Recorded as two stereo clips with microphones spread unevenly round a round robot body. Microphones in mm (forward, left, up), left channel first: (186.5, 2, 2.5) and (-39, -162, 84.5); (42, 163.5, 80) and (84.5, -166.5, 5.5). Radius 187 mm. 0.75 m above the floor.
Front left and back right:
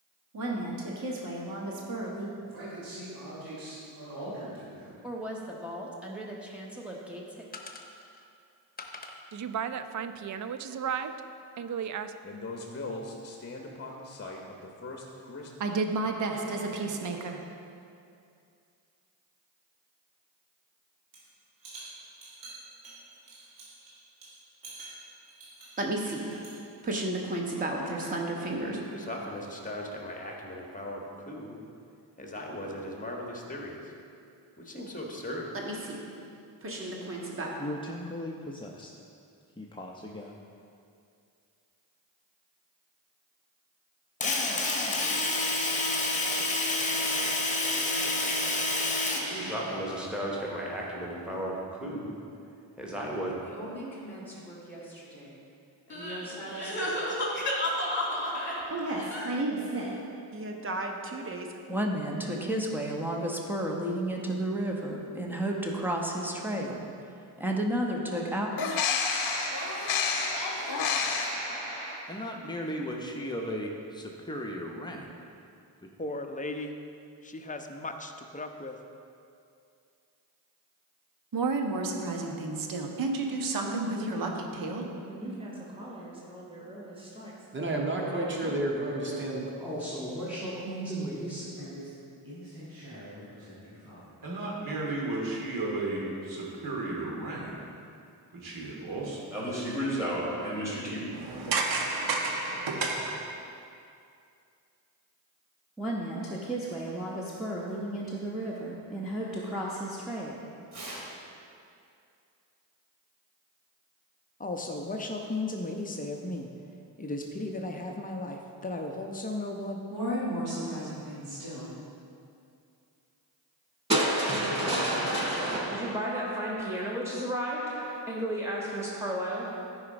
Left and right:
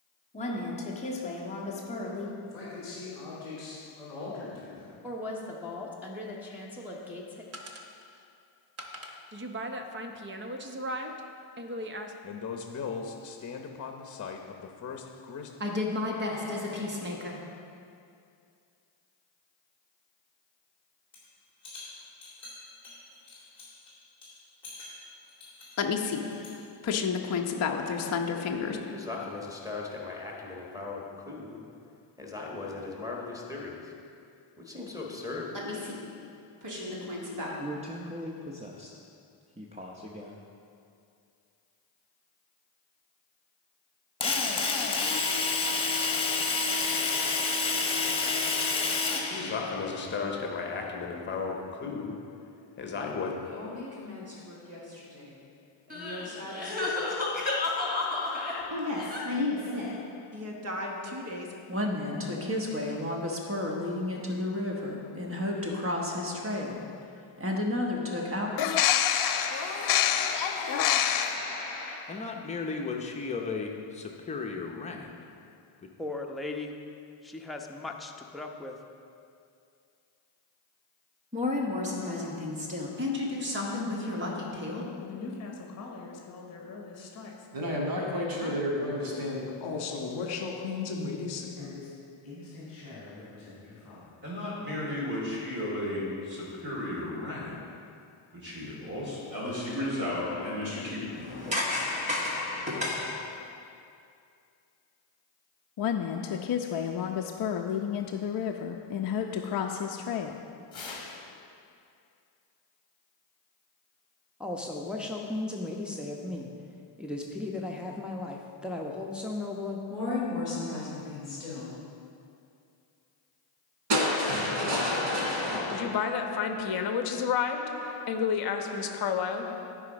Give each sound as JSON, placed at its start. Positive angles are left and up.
{"t": 0.3, "sound": "a woman speaking", "azimuth_deg": 175, "distance_m": 1.2}
{"t": 2.4, "sound": "a man speaking", "azimuth_deg": 180, "distance_m": 2.5}
{"t": 5.0, "sound": "a woman speaking", "azimuth_deg": -30, "distance_m": 1.0}
{"t": 7.5, "sound": "a dropped coin", "azimuth_deg": -30, "distance_m": 0.8}
{"t": 9.3, "sound": "a woman speaking", "azimuth_deg": -115, "distance_m": 0.6}
{"t": 12.2, "sound": "a man speaking", "azimuth_deg": 45, "distance_m": 0.7}
{"t": 15.6, "sound": "a woman speaking", "azimuth_deg": -125, "distance_m": 0.9}
{"t": 21.1, "sound": "a rattle", "azimuth_deg": 180, "distance_m": 2.0}
{"t": 25.8, "sound": "a woman speaking", "azimuth_deg": 145, "distance_m": 0.7}
{"t": 28.9, "sound": "a man speaking", "azimuth_deg": -10, "distance_m": 1.5}
{"t": 35.5, "sound": "a woman speaking", "azimuth_deg": -95, "distance_m": 1.8}
{"t": 37.6, "sound": "a man speaking", "azimuth_deg": -25, "distance_m": 0.7}
{"t": 44.2, "sound": "a drill", "azimuth_deg": 15, "distance_m": 1.2}
{"t": 49.3, "sound": "a man speaking", "azimuth_deg": 80, "distance_m": 1.1}
{"t": 53.4, "sound": "a woman speaking", "azimuth_deg": -40, "distance_m": 3.0}
{"t": 55.9, "sound": "crying", "azimuth_deg": -15, "distance_m": 3.0}
{"t": 58.7, "sound": "a woman speaking", "azimuth_deg": -100, "distance_m": 1.2}
{"t": 60.3, "sound": "a woman speaking", "azimuth_deg": -90, "distance_m": 1.1}
{"t": 61.7, "sound": "a woman speaking", "azimuth_deg": -50, "distance_m": 1.3}
{"t": 68.6, "sound": "a bird", "azimuth_deg": 75, "distance_m": 0.6}
{"t": 72.1, "sound": "a man speaking", "azimuth_deg": 20, "distance_m": 0.7}
{"t": 76.0, "sound": "a woman speaking", "azimuth_deg": -5, "distance_m": 0.7}
{"t": 81.3, "sound": "a woman speaking", "azimuth_deg": -145, "distance_m": 1.0}
{"t": 83.0, "sound": "a woman speaking", "azimuth_deg": -135, "distance_m": 1.2}
{"t": 85.0, "sound": "a woman speaking", "azimuth_deg": 130, "distance_m": 1.3}
{"t": 87.5, "sound": "a man speaking", "azimuth_deg": -90, "distance_m": 1.6}
{"t": 89.6, "sound": "a woman speaking", "azimuth_deg": 125, "distance_m": 1.3}
{"t": 91.6, "sound": "a man speaking", "azimuth_deg": 155, "distance_m": 3.5}
{"t": 94.2, "sound": "a man speaking", "azimuth_deg": -140, "distance_m": 2.0}
{"t": 99.3, "sound": "a man speaking", "azimuth_deg": -60, "distance_m": 3.5}
{"t": 101.1, "sound": "dishes clattering", "azimuth_deg": -150, "distance_m": 1.1}
{"t": 105.8, "sound": "a woman speaking", "azimuth_deg": 110, "distance_m": 0.5}
{"t": 110.7, "sound": "tearing paper", "azimuth_deg": 175, "distance_m": 1.3}
{"t": 114.4, "sound": "a woman speaking", "azimuth_deg": -5, "distance_m": 0.7}
{"t": 119.9, "sound": "a woman speaking", "azimuth_deg": 180, "distance_m": 3.5}
{"t": 123.9, "sound": "crushing", "azimuth_deg": -80, "distance_m": 1.9}
{"t": 125.7, "sound": "a woman speaking", "azimuth_deg": 125, "distance_m": 0.8}